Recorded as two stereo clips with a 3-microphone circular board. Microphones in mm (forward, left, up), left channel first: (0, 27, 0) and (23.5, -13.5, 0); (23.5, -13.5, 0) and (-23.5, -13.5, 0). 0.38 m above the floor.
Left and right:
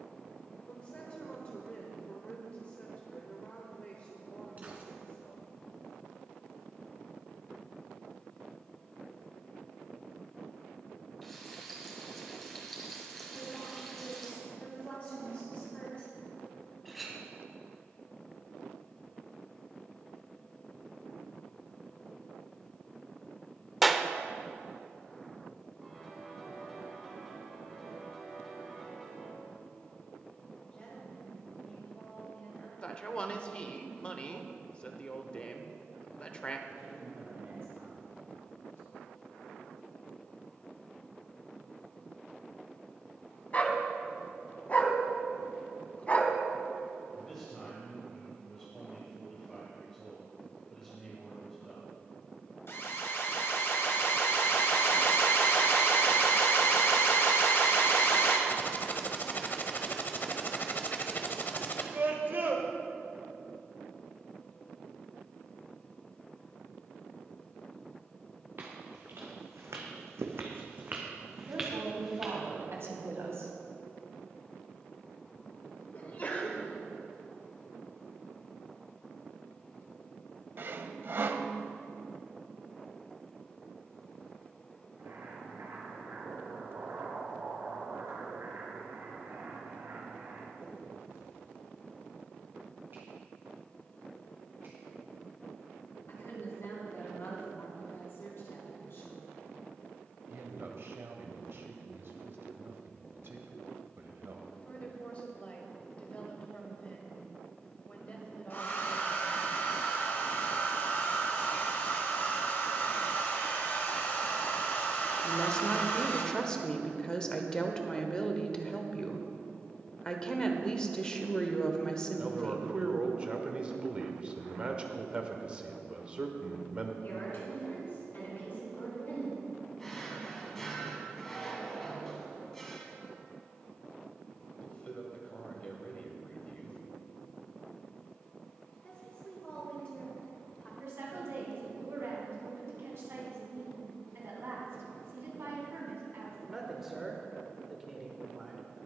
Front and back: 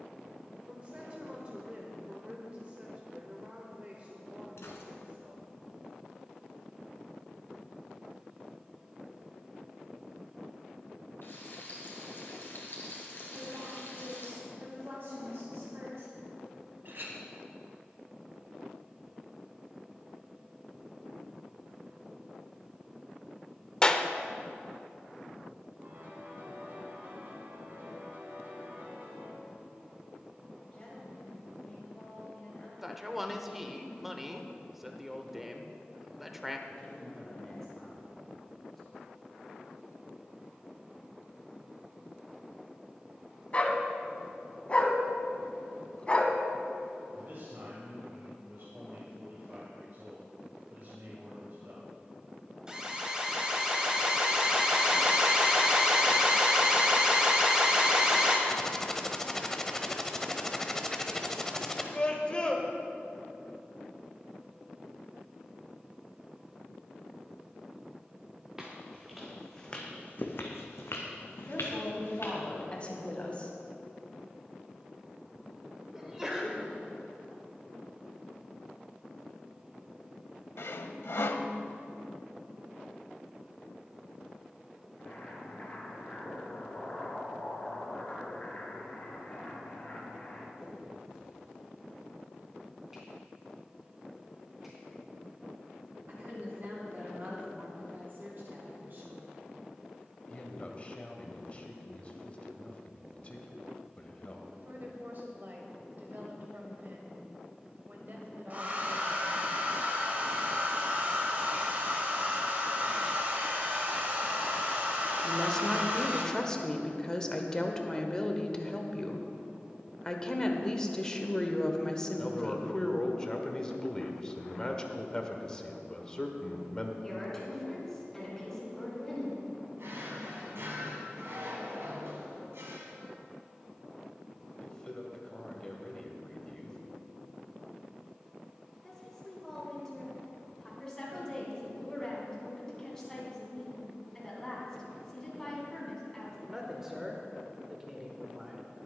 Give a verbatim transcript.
From center onto rim, from rim to center, and around waves with long distance though. The long waves, the reflections was hurt. That your one is he, money, said the old dame, that tramp. This time, Newton was only forty-five years old, but his May work was done. Therefore we follow as he bid us. Shouting and shaking his fist did nothing particular, but it helped. For the force of light developed from within, when death had all You must not fear to trust me because I doubt my ability to help you. I can at least assure you of my sympathy. Now there are queer old Japanese beliefs in the magical efficacy of a certain men- Here are two fruits and a piece of burnt linen. We'll fit up the car and get ready to greet the youth. As we sleep all winter, after several days we flew around, hoping to catch sight of Sabine, and at last, seated by a hermit, asked, Nothing, sir, the Canadian replied.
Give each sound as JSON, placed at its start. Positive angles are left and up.
{"t": 0.7, "sound": "a woman speaking", "azimuth_deg": 155, "distance_m": 1.1}
{"t": 4.6, "sound": "a gunshot", "azimuth_deg": -5, "distance_m": 1.8}
{"t": 11.2, "sound": "frying", "azimuth_deg": 35, "distance_m": 3.0}
{"t": 13.3, "sound": "a woman speaking", "azimuth_deg": 175, "distance_m": 3.0}
{"t": 16.9, "sound": "a clink", "azimuth_deg": -150, "distance_m": 1.8}
{"t": 23.8, "sound": "a clap", "azimuth_deg": 20, "distance_m": 0.6}
{"t": 25.8, "sound": "a piano", "azimuth_deg": -150, "distance_m": 2.5}
{"t": 30.6, "sound": "a woman speaking", "azimuth_deg": 60, "distance_m": 1.8}
{"t": 32.8, "sound": "a man speaking", "azimuth_deg": 105, "distance_m": 0.8}
{"t": 36.7, "sound": "a man speaking", "azimuth_deg": -85, "distance_m": 2.5}
{"t": 43.5, "sound": "a dog barking", "azimuth_deg": 60, "distance_m": 1.1}
{"t": 47.1, "sound": "a man speaking", "azimuth_deg": -165, "distance_m": 1.8}
{"t": 52.7, "sound": "an alarm", "azimuth_deg": 110, "distance_m": 1.6}
{"t": 58.5, "sound": "typing on a keyboard", "azimuth_deg": 75, "distance_m": 0.8}
{"t": 61.9, "sound": "a scream", "azimuth_deg": -60, "distance_m": 1.4}
{"t": 68.6, "sound": "footsteps", "azimuth_deg": -105, "distance_m": 2.5}
{"t": 71.5, "sound": "a woman speaking", "azimuth_deg": -60, "distance_m": 2.0}
{"t": 75.9, "sound": "a sneeze", "azimuth_deg": 110, "distance_m": 1.8}
{"t": 80.6, "sound": "sawing", "azimuth_deg": -25, "distance_m": 0.6}
{"t": 85.0, "sound": "boiling", "azimuth_deg": -60, "distance_m": 4.0}
{"t": 90.6, "sound": "a finger snap", "azimuth_deg": -95, "distance_m": 4.0}
{"t": 96.1, "sound": "a woman speaking", "azimuth_deg": 140, "distance_m": 4.0}
{"t": 100.3, "sound": "a man speaking", "azimuth_deg": -55, "distance_m": 1.5}
{"t": 104.5, "sound": "a woman speaking", "azimuth_deg": 170, "distance_m": 2.0}
{"t": 108.5, "sound": "a hair dryer", "azimuth_deg": 140, "distance_m": 1.6}
{"t": 115.2, "sound": "a woman speaking", "azimuth_deg": 60, "distance_m": 1.0}
{"t": 122.2, "sound": "a man speaking", "azimuth_deg": -50, "distance_m": 1.0}
{"t": 127.0, "sound": "a woman speaking", "azimuth_deg": 80, "distance_m": 3.5}
{"t": 129.8, "sound": "a drawer", "azimuth_deg": -160, "distance_m": 1.7}
{"t": 134.6, "sound": "a man speaking", "azimuth_deg": 65, "distance_m": 1.9}
{"t": 138.8, "sound": "a woman speaking", "azimuth_deg": 75, "distance_m": 1.6}
{"t": 140.8, "sound": "a woman speaking", "azimuth_deg": -75, "distance_m": 3.5}
{"t": 146.5, "sound": "a man speaking", "azimuth_deg": -130, "distance_m": 1.0}